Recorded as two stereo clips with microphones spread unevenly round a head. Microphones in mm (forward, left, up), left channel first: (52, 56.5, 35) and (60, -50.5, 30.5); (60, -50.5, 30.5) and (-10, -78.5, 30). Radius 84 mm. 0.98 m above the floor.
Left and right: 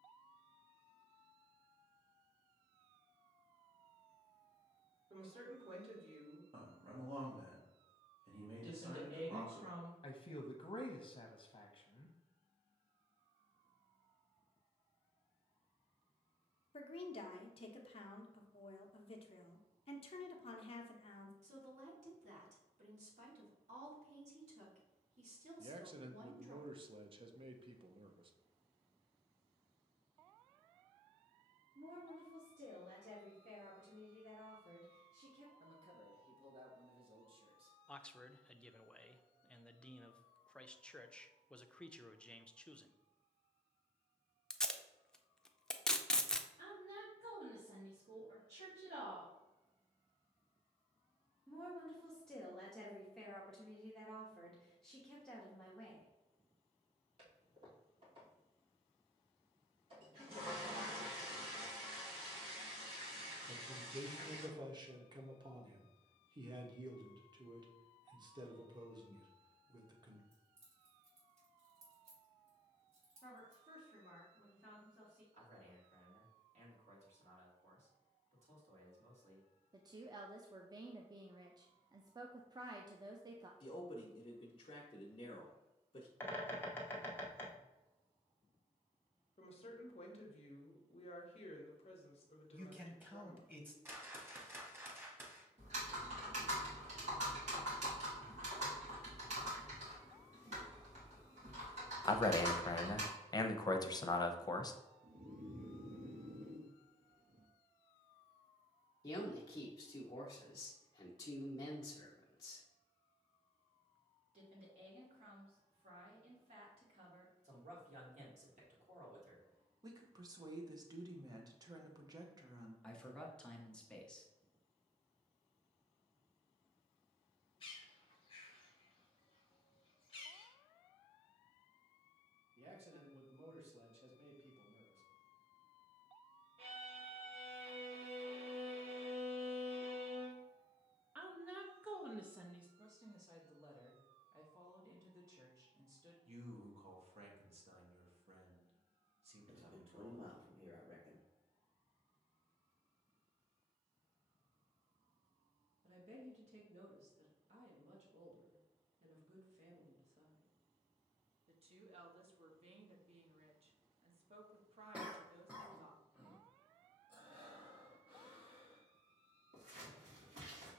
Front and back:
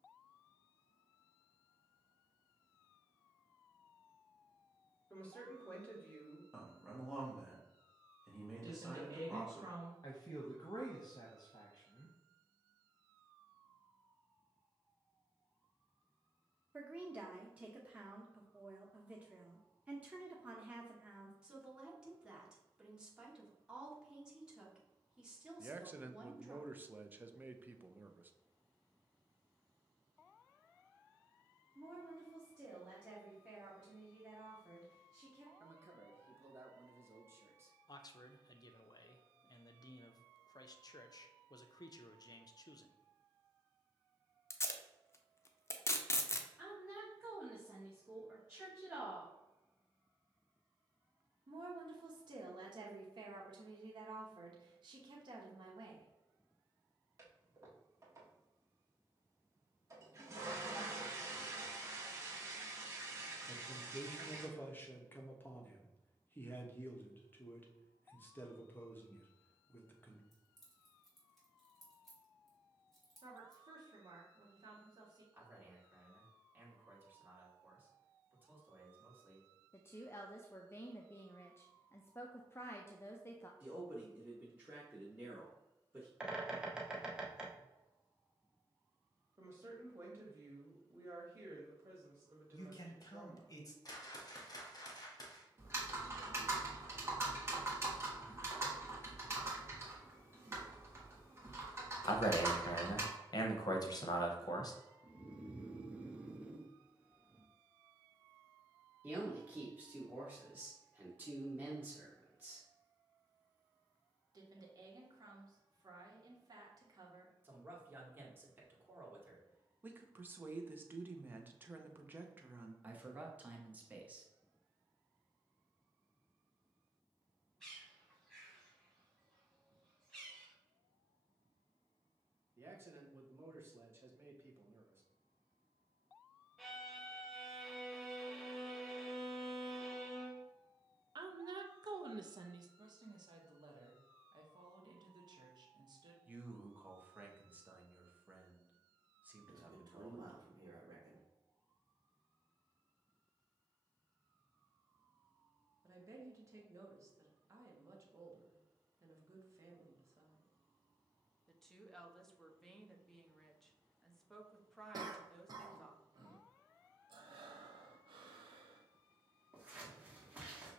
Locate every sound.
5.1 s a woman speaking: 50° right, 2 m
6.5 s a man speaking: 75° right, 1.2 m
8.6 s a woman speaking: 115° right, 1.4 m
10.0 s a man speaking: 65° left, 0.7 m
16.7 s a woman speaking: 130° left, 0.7 m
21.4 s a woman speaking: 80° right, 2.0 m
25.6 s a man speaking: 100° right, 0.6 m
31.8 s a woman speaking: 80° right, 1.6 m
35.6 s a man speaking: 110° right, 1.2 m
37.9 s a man speaking: 15° left, 0.5 m
44.5 s tape being pulled: 10° left, 0.6 m
46.6 s a woman speaking: 75° right, 2 m
51.5 s a woman speaking: straight behind, 0.9 m
57.2 s a toilet flushing: 115° right, 1.8 m
63.5 s a man speaking: 40° right, 1.1 m
70.3 s keys jangling: 65° right, 2.5 m
73.2 s a woman speaking: 145° right, 1.7 m
75.3 s a man speaking: 95° right, 2 m
79.7 s a woman speaking: 35° right, 0.5 m
83.6 s a man speaking: 135° left, 0.9 m
86.2 s a bird: 140° left, 0.9 m
89.4 s a woman speaking: 135° left, 0.9 m
92.5 s a man speaking: 15° right, 1.2 m
93.8 s a whoosh: 15° right, 1.2 m
95.6 s typing on a keyboard: 100° right, 1.7 m
102.0 s a man speaking: 45° left, 0.7 m
105.0 s snoring: 80° right, 0.7 m
109.0 s a man speaking: 145° left, 0.9 m
114.3 s a woman speaking: 125° right, 1.7 m
117.4 s a man speaking: 95° right, 2 m
119.8 s a woman speaking: 110° right, 0.8 m
122.8 s a man speaking: 170° left, 0.8 m
127.6 s a bird: 105° left, 1.0 m
132.6 s a man speaking: 105° right, 1.4 m
136.6 s a violin: 65° right, 1.2 m
141.2 s a woman speaking: 160° right, 0.6 m
142.8 s a woman speaking: 150° right, 1.2 m
146.2 s a man speaking: 90° right, 1.2 m
149.5 s a man speaking: 135° right, 1.5 m
155.8 s a woman speaking: 110° right, 1.5 m
161.5 s a woman speaking: 65° right, 1.1 m
164.9 s a cough: 160° right, 1.1 m
167.1 s breathing: 165° right, 0.7 m
169.5 s scissors: 85° right, 2 m